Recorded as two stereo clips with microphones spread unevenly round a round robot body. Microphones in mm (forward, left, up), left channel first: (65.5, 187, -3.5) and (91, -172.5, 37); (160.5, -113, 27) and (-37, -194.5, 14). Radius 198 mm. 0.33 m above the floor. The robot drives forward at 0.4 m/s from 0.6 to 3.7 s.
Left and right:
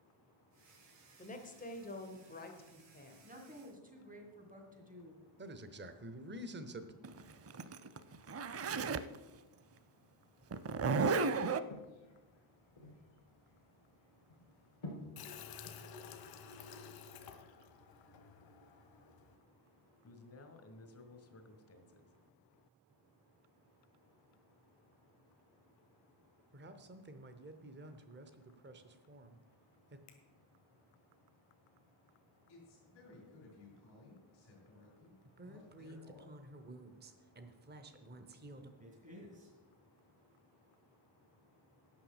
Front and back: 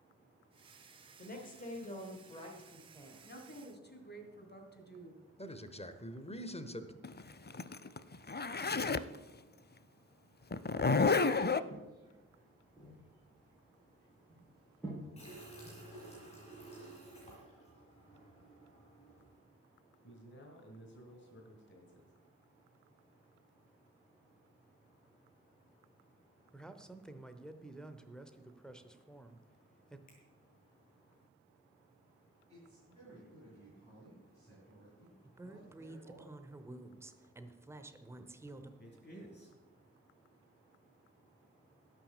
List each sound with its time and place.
1.2 s a woman speaking: 45° left, 1.6 m; by 3.3 s 100° left, 1.4 m
3.2 s a woman speaking: 15° right, 2.5 m
5.4 s a man speaking: 30° right, 1.1 m
7.0 s a zipper: 30° right, 0.6 m
11.7 s footsteps: 95° left, 6 m; by 15.8 s 115° left, 5 m
15.2 s a running tap: 95° left, 1.3 m
20.0 s a man speaking: 55° left, 1.8 m
26.5 s a man speaking: 70° right, 0.9 m
30.1 s a finger snap: 70° left, 1.7 m
32.5 s a man speaking: 105° left, 6.5 m
35.2 s a woman speaking: 115° right, 0.9 m
38.8 s a man speaking: 20° right, 4.5 m